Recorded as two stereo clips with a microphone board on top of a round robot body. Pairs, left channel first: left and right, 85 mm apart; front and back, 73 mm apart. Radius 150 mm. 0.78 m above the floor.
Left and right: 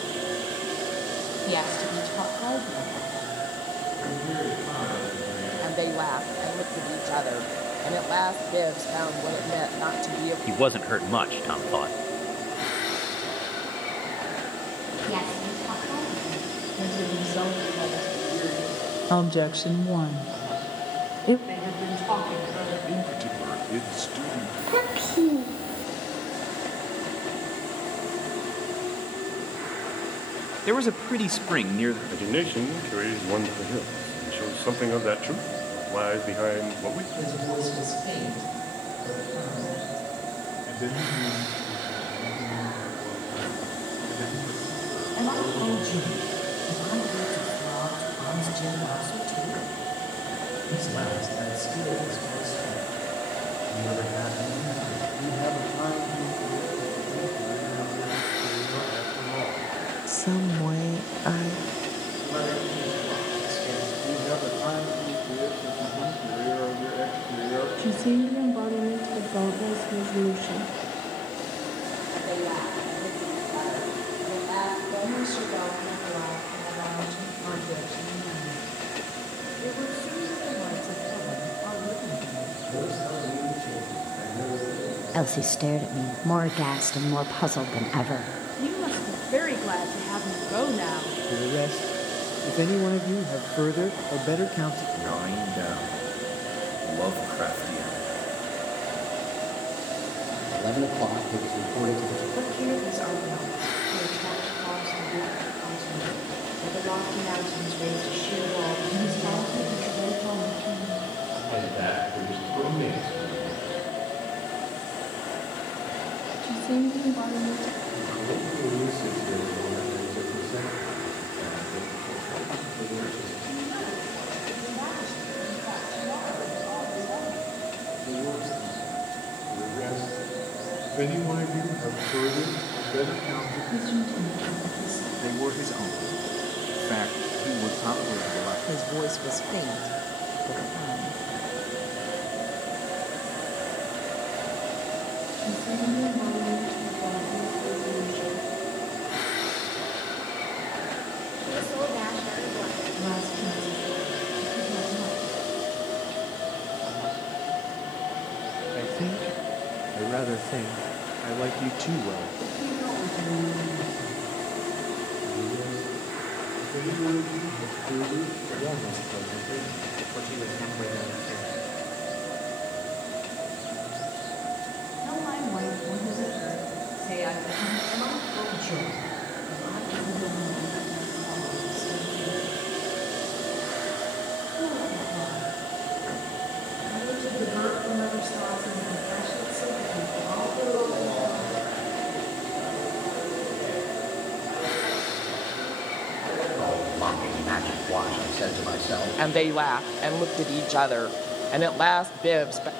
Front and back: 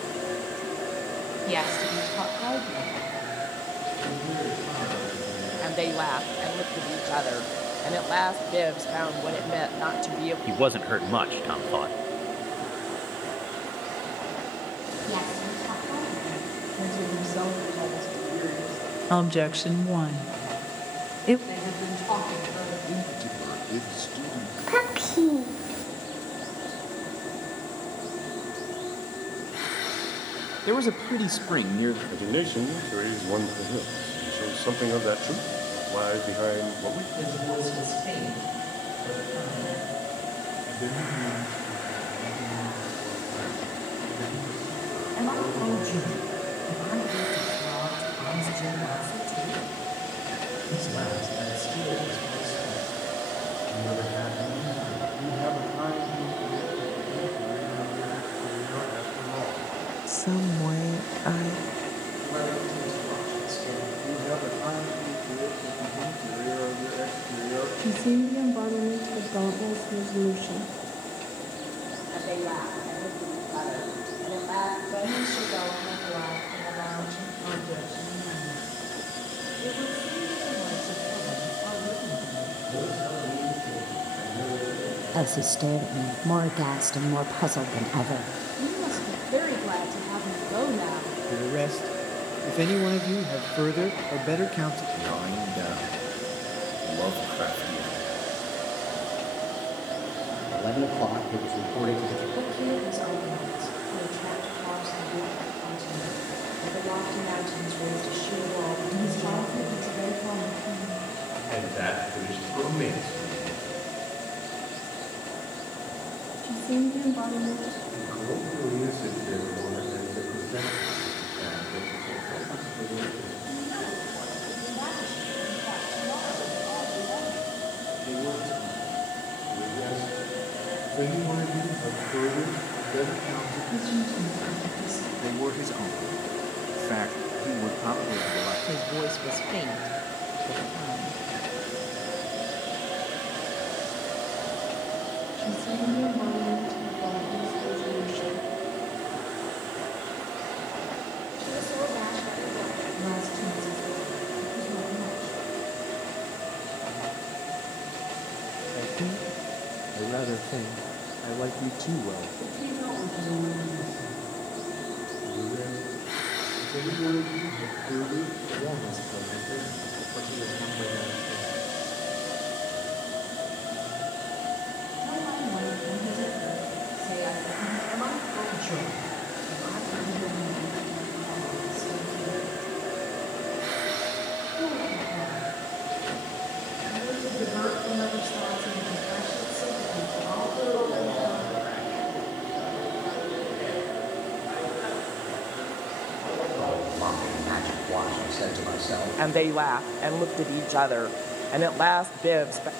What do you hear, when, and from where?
1.5 s a woman speaking: 80° left, 1.7 m
4.0 s a man speaking: 170° right, 7 m
5.6 s a woman speaking: 100° right, 0.6 m
10.5 s a man speaking: 145° left, 0.6 m
15.1 s a woman speaking: 155° right, 6 m
16.8 s a woman speaking: 140° left, 1.9 m
19.1 s a woman speaking: 90° left, 0.7 m
21.5 s a woman speaking: 20° right, 3.5 m
22.9 s a man speaking: 5° right, 1.3 m
24.6 s a child speaking: 100° right, 0.9 m
30.7 s a man speaking: 10° left, 0.8 m
32.1 s a man speaking: 160° right, 1.1 m
37.2 s a woman speaking: 115° right, 7 m
40.6 s a man speaking: 35° left, 3 m
45.1 s a man speaking: 55° left, 4 m
50.7 s a man speaking: 45° left, 4.5 m
55.2 s a man speaking: 125° left, 2 m
60.1 s a woman speaking: 40° left, 0.5 m
62.2 s a man speaking: 150° right, 7 m
64.0 s a man speaking: 150° left, 1.5 m
67.8 s a woman speaking: 140° right, 1.2 m
72.1 s a woman speaking: 130° right, 1.9 m
74.9 s a woman speaking: 75° right, 5.5 m
77.4 s a woman speaking: 45° left, 3 m
82.7 s a man speaking: 125° right, 7.5 m
85.1 s a woman speaking: 170° left, 0.7 m
88.6 s a woman speaking: 165° left, 1.2 m
91.3 s a man speaking: 90° left, 0.7 m
94.9 s a man speaking: 145° right, 1.7 m
100.5 s a man speaking: 50° right, 2 m
102.3 s a woman speaking: 165° right, 3.5 m
108.9 s a woman speaking: 50° right, 6 m
111.5 s a man speaking: 85° right, 4 m
116.4 s a woman speaking: 65° left, 2.5 m
117.9 s a man speaking: 125° right, 5 m
123.5 s a woman speaking: 45° right, 7 m
128.0 s a man speaking: 95° right, 9 m
129.5 s a man speaking: 15° left, 3.5 m
133.7 s a woman speaking: 100° right, 8 m
135.2 s a man speaking: 140° right, 0.9 m
138.7 s a woman speaking: 65° left, 1.0 m
145.4 s a woman speaking: 85° right, 4.5 m
151.4 s a woman speaking: 160° right, 3 m
153.0 s a woman speaking: 155° right, 6.5 m
158.8 s a man speaking: straight ahead, 0.8 m
162.4 s a woman speaking: 150° left, 2.5 m
165.2 s a man speaking: 65° right, 2.5 m
168.5 s a man speaking: 25° left, 4 m
175.0 s a woman speaking: 165° left, 6.5 m
177.9 s a man speaking: 105° right, 4 m
179.9 s a woman speaking: 140° right, 6 m
184.6 s a woman speaking: 70° right, 5.5 m
190.4 s a man speaking: 65° right, 7 m
196.6 s a man speaking: 160° left, 5.5 m
199.2 s a woman speaking: 165° left, 0.6 m